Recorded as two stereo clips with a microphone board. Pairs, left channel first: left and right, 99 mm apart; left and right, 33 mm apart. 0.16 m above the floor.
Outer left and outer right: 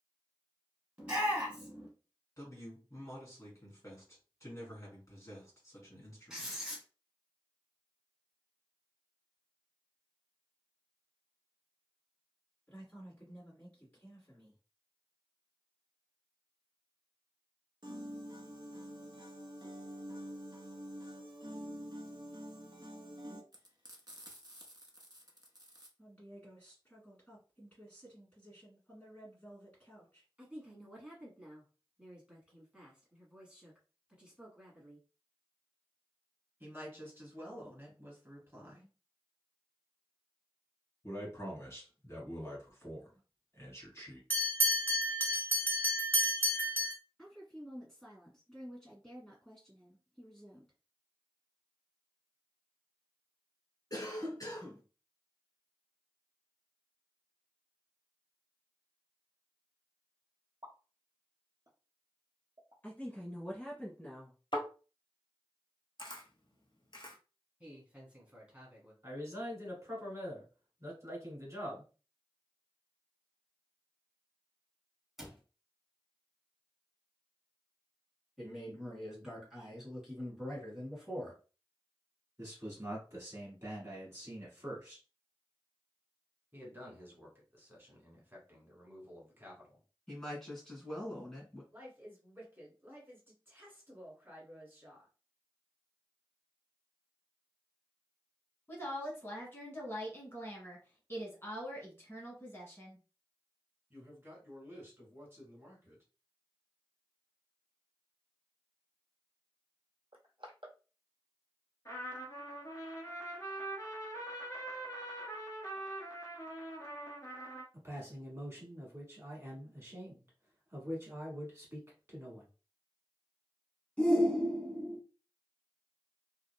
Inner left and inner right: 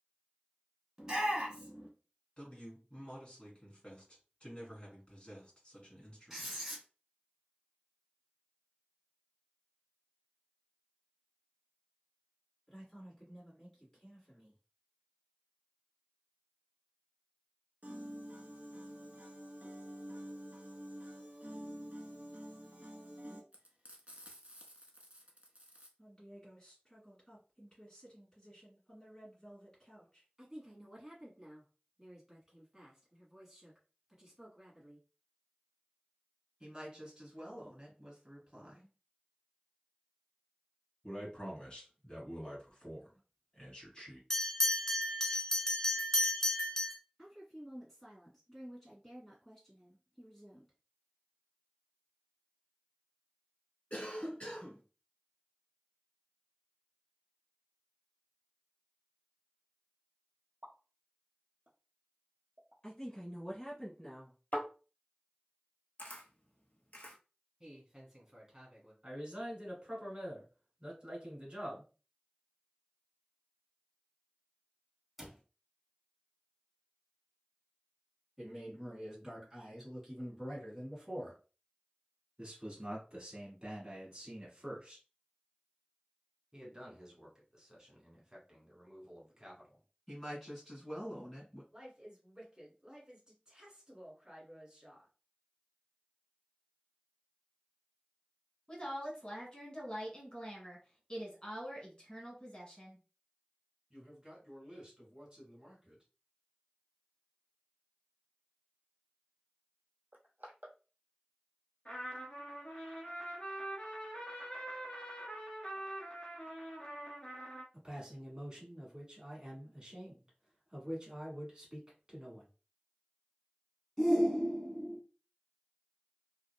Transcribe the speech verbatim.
Ass! W modestly confessed to never having possessed such an instrument. But I thought I could never make you care for me. Don Diego struggled up into a sitting position on the red velvet couch. I think I know what happened now. Mary's breath came fast, and her voice shook, but she spoke rapidly. He might just as well own it, was the reply. What I promise, that will I perform, answered she. After a few moments' silence, during which I dared not question him, he resumed. I think I know what happened now. He, fencing for a topic with... I resigned in a proper manner, not liking the job. It made Maria's dark eyes look even brighter than before. This was not the same band I had seen at first. He had done his work at this session in effecting the removal of the capital. He might just as well own it. Life is wicked. Life is detestable, cried Rose Shaw. With all its laughter and delight and glamour, it is our eternal possession. You have got your list of what's in the market. A passing emotion of which I am ashamed, of which I would speak to no one.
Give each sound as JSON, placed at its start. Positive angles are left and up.
{"t": 1.0, "sound": "a shout", "side_deg": -15, "distance_m": 1.4}
{"t": 2.4, "sound": "a man speaking", "side_deg": 35, "distance_m": 2.0}
{"t": 6.3, "sound": "writing", "side_deg": -5, "distance_m": 1.3}
{"t": 12.7, "sound": "a man speaking", "side_deg": 20, "distance_m": 1.8}
{"t": 17.8, "sound": "a piano", "side_deg": -55, "distance_m": 0.5}
{"t": 23.5, "sound": "frying", "side_deg": -45, "distance_m": 0.7}
{"t": 26.0, "sound": "a woman speaking", "side_deg": 15, "distance_m": 1.9}
{"t": 30.4, "sound": "a woman speaking", "side_deg": -10, "distance_m": 1.0}
{"t": 36.6, "sound": "a woman speaking", "side_deg": -25, "distance_m": 1.6}
{"t": 41.0, "sound": "a man speaking", "side_deg": 35, "distance_m": 2.0}
{"t": 44.3, "sound": "a bell", "side_deg": 20, "distance_m": 0.8}
{"t": 47.2, "sound": "a woman speaking", "side_deg": 5, "distance_m": 1.8}
{"t": 53.9, "sound": "a cough", "side_deg": 45, "distance_m": 1.6}
{"t": 60.6, "sound": "a pop", "side_deg": -45, "distance_m": 0.9}
{"t": 62.8, "sound": "a woman speaking", "side_deg": 20, "distance_m": 1.1}
{"t": 64.5, "sound": "a thud", "side_deg": 55, "distance_m": 1.4}
{"t": 66.0, "sound": "a camera shutter", "side_deg": 60, "distance_m": 0.8}
{"t": 67.6, "sound": "a man speaking", "side_deg": -15, "distance_m": 1.3}
{"t": 69.0, "sound": "a man speaking", "side_deg": -35, "distance_m": 1.6}
{"t": 75.2, "sound": "a cupboard door", "side_deg": -5, "distance_m": 1.3}
{"t": 78.4, "sound": "a man speaking", "side_deg": -5, "distance_m": 1.8}
{"t": 82.4, "sound": "a man speaking", "side_deg": -30, "distance_m": 1.3}
{"t": 86.5, "sound": "a man speaking", "side_deg": -25, "distance_m": 1.2}
{"t": 90.1, "sound": "a woman speaking", "side_deg": 5, "distance_m": 1.5}
{"t": 91.7, "sound": "a woman speaking", "side_deg": -25, "distance_m": 1.5}
{"t": 98.7, "sound": "a woman speaking", "side_deg": 25, "distance_m": 1.2}
{"t": 103.9, "sound": "a man speaking", "side_deg": -25, "distance_m": 1.9}
{"t": 110.1, "sound": "crushing", "side_deg": -70, "distance_m": 0.9}
{"t": 111.8, "sound": "a trumpet", "side_deg": 35, "distance_m": 1.1}
{"t": 117.7, "sound": "a man speaking", "side_deg": -30, "distance_m": 1.1}
{"t": 124.0, "sound": "a shout", "side_deg": 15, "distance_m": 1.6}